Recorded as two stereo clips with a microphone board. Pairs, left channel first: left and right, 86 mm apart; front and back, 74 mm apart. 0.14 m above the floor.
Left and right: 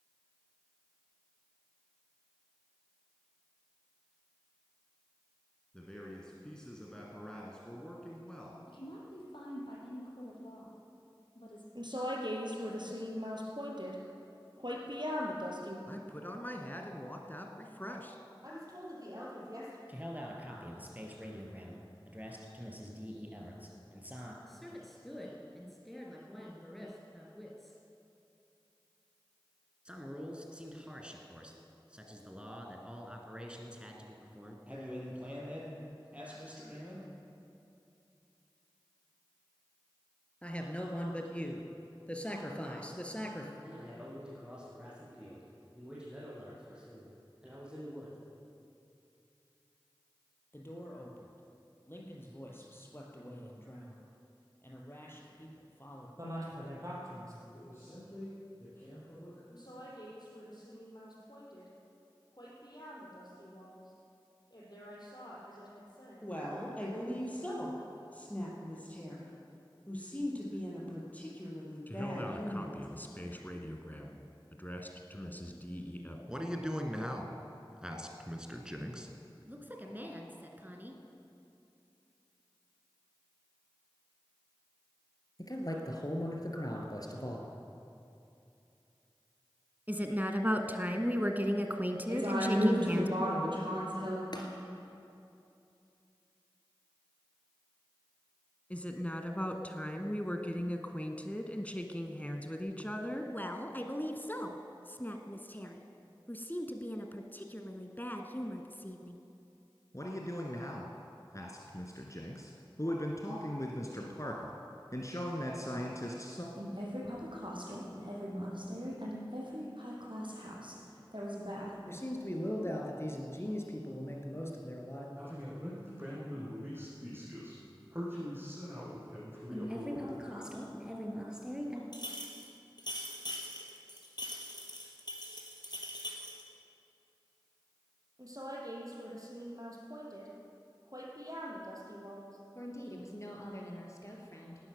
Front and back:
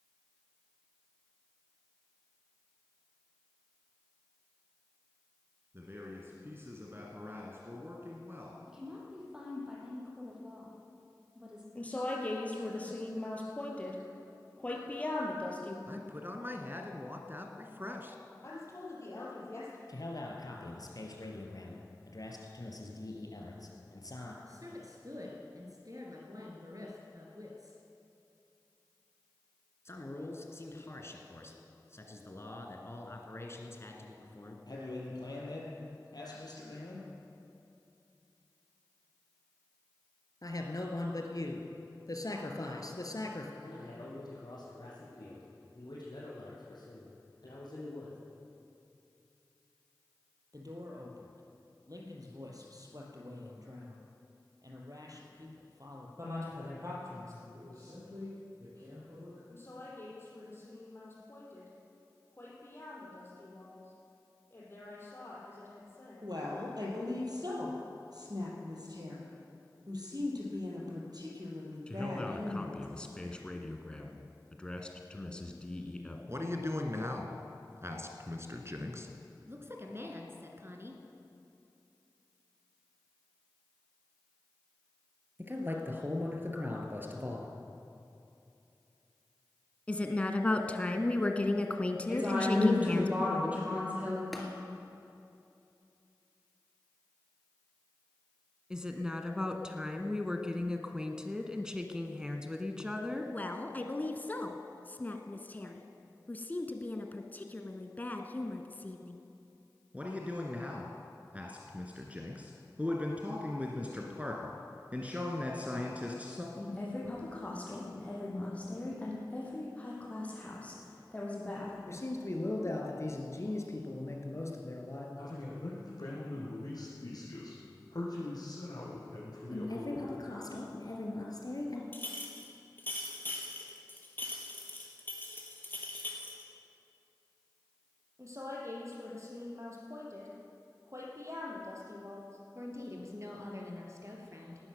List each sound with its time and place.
5.7 s a man speaking: 165° left, 2.0 m
8.7 s a woman speaking: 100° left, 4.5 m
11.8 s a woman speaking: 70° right, 3 m
15.9 s a man speaking: 145° left, 1.6 m
18.4 s a woman speaking: 45° right, 5 m
19.9 s a man speaking: 20° right, 2.5 m
24.4 s a woman speaking: straight behind, 2.5 m
29.9 s a man speaking: 15° right, 2 m
34.7 s a man speaking: 15° right, 4.5 m
40.4 s a man speaking: 15° left, 2 m
43.6 s a man speaking: 10° right, 5 m
50.5 s a man speaking: 150° left, 3 m
56.2 s a man speaking: 135° right, 5.5 m
57.5 s a man speaking: 150° left, 5 m
59.5 s a woman speaking: 55° left, 5.5 m
66.2 s a woman speaking: 165° left, 4.5 m
71.9 s a man speaking: 60° left, 1.6 m
76.3 s a man speaking: 165° right, 1.7 m
79.5 s a woman speaking: 145° right, 2 m
85.4 s a man speaking: 125° left, 2.5 m
89.9 s a woman speaking: 50° right, 1.1 m
92.1 s a woman speaking: 110° right, 4.5 m
94.3 s tapping: 90° left, 2 m
98.7 s a woman speaking: 125° left, 1.1 m
103.3 s a woman speaking: 45° left, 1.2 m
109.9 s a man speaking: 120° left, 1.5 m
116.5 s a woman speaking: 70° right, 5 m
121.9 s a man speaking: 40° left, 2.5 m
125.2 s a man speaking: 25° right, 6 m
129.5 s a woman speaking: 10° right, 2.5 m
131.9 s a clink: 65° left, 2.5 m
138.2 s a woman speaking: 135° right, 3.5 m
142.6 s a woman speaking: 140° left, 3 m